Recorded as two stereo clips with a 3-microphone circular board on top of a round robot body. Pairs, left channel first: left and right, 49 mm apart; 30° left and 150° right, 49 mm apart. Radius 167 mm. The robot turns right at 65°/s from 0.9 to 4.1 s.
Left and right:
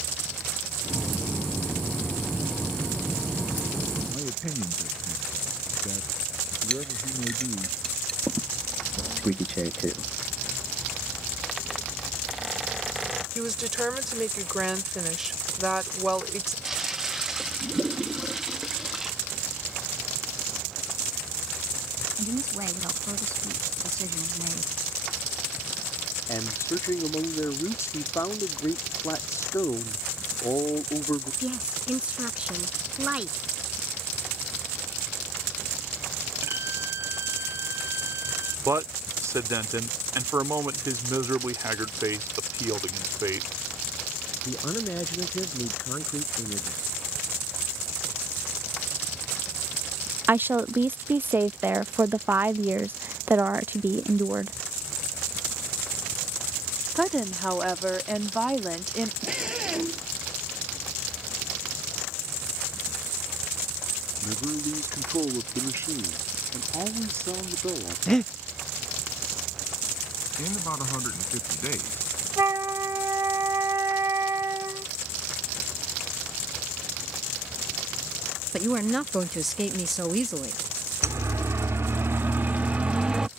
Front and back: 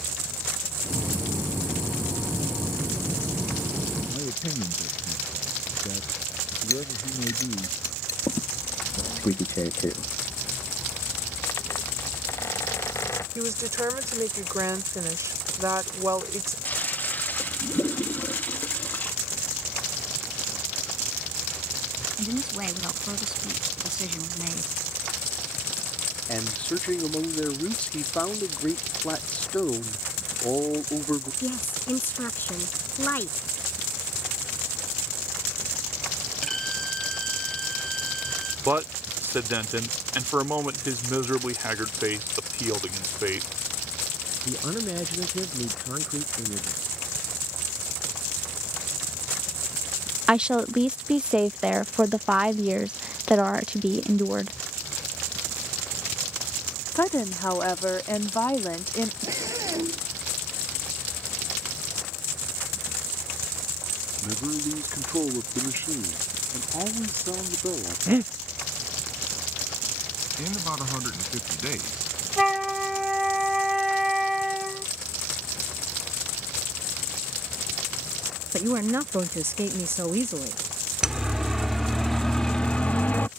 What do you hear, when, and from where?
4.1 s a man speaking: straight ahead
6.7 s a clink: 15° left
8.2 s a squeak: straight ahead
13.3 s a woman speaking: 170° right
16.6 s a toilet flushing: 10° right
22.2 s a woman speaking: 75° right
26.3 s a man speaking: 95° left
31.4 s a woman speaking: 20° right
36.4 s a violin: 50° right
38.7 s a man speaking: 105° right
44.4 s a man speaking: 145° left
50.3 s a woman speaking: 85° right
57.0 s a woman speaking: 5° right
59.2 s a scream: 165° right
64.2 s a man speaking: 115° right
68.1 s breathing: 170° left
70.4 s a man speaking: 135° left
72.4 s a flute: 65° right
78.5 s a woman speaking: 175° right
81.0 s a siren: 70° right; by 83.3 s 15° right